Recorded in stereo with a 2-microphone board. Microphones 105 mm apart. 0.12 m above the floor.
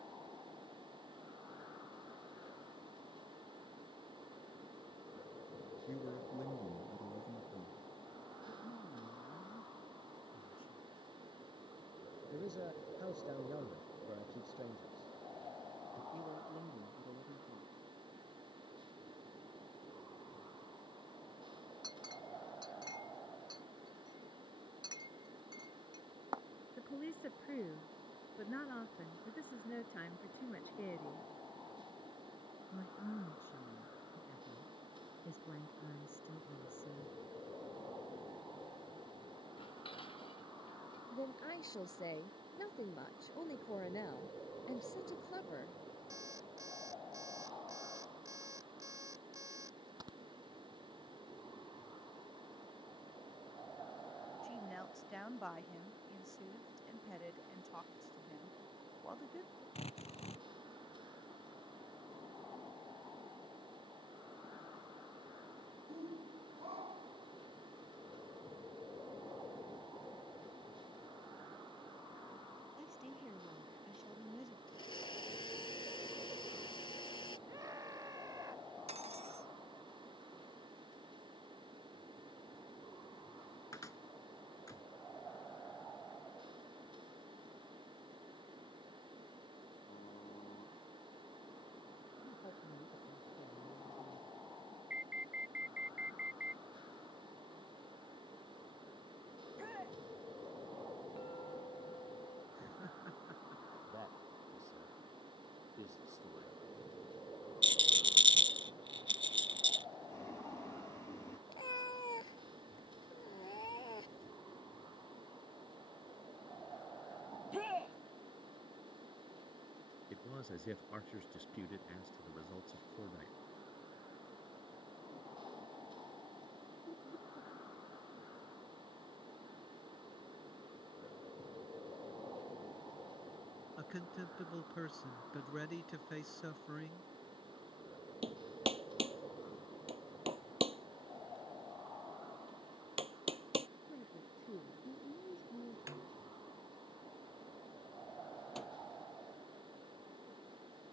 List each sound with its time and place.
5.9 s a man speaking: 30° left (ahead or behind)
8.5 s a man speaking: 60° left (ahead or behind)
12.2 s a man speaking: 45° right (ahead or behind)
16.1 s a man speaking: 70° right (ahead or behind)
21.8 s a clink: 45° right (ahead or behind)
26.8 s a woman speaking: 15° left (ahead or behind)
32.7 s a woman speaking: 20° left (ahead or behind)
39.6 s dishes clattering: 55° left (ahead or behind)
41.1 s a woman speaking: 40° left (ahead or behind)
46.1 s an alarm clock: 30° right (ahead or behind)
50.0 s snoring: 40° right (ahead or behind)
54.4 s a woman speaking: 5° left (ahead or behind)
59.8 s a drill: 75° left (ahead or behind)
65.9 s a shout: 65° right (ahead or behind)
72.8 s a woman speaking: 5° right (ahead or behind)
74.7 s a blender: 50° left (ahead or behind)
77.5 s a scream: 30° right (ahead or behind)
78.9 s cutlery clinking: 80° right
83.7 s a cupboard door: 30° left (ahead or behind)
89.9 s typing on a keyboard: 70° left (ahead or behind)
92.2 s a man speaking: 55° left (ahead or behind)
94.9 s an alarm: 10° right (ahead or behind)
99.4 s a shout: 20° right (ahead or behind)
101.2 s a clink: 50° left (ahead or behind)
102.5 s laughter: 30° right (ahead or behind)
103.9 s a man speaking: 30° right (ahead or behind)
107.6 s a rattle: 55° right (ahead or behind)
110.1 s boiling: 25° left (ahead or behind)
111.5 s a cat meowing: 50° left (ahead or behind)
117.3 s a shout: 10° right (ahead or behind)
120.1 s a man speaking: 10° left (ahead or behind)
126.9 s laughter: 35° left (ahead or behind)
133.8 s a man speaking: centre (ahead or behind)
138.2 s hammering: 65° right (ahead or behind)
143.9 s a woman speaking: 30° left (ahead or behind)
145.9 s a snare drum: 30° right (ahead or behind)
148.6 s a microwave: 5° left (ahead or behind)